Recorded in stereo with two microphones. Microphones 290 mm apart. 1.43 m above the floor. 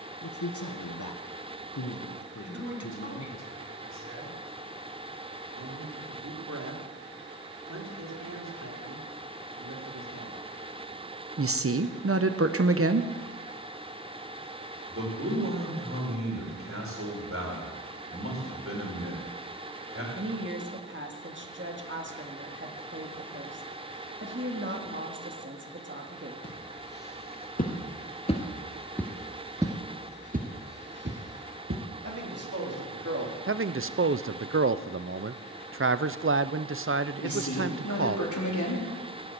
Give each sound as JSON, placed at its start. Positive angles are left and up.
{"t": 0.2, "sound": "a man speaking", "side_deg": 85, "distance_m": 1.1}
{"t": 2.4, "sound": "a man speaking", "side_deg": -45, "distance_m": 4.5}
{"t": 5.5, "sound": "a man speaking", "side_deg": -65, "distance_m": 3.0}
{"t": 11.4, "sound": "a woman speaking", "side_deg": -50, "distance_m": 0.7}
{"t": 14.9, "sound": "a man speaking", "side_deg": -60, "distance_m": 3.5}
{"t": 20.1, "sound": "a woman speaking", "side_deg": -40, "distance_m": 1.9}
{"t": 26.4, "sound": "footsteps", "side_deg": 40, "distance_m": 3.0}
{"t": 32.0, "sound": "a man speaking", "side_deg": -55, "distance_m": 3.5}
{"t": 33.5, "sound": "a man speaking", "side_deg": -45, "distance_m": 0.5}
{"t": 37.2, "sound": "a woman speaking", "side_deg": 85, "distance_m": 4.0}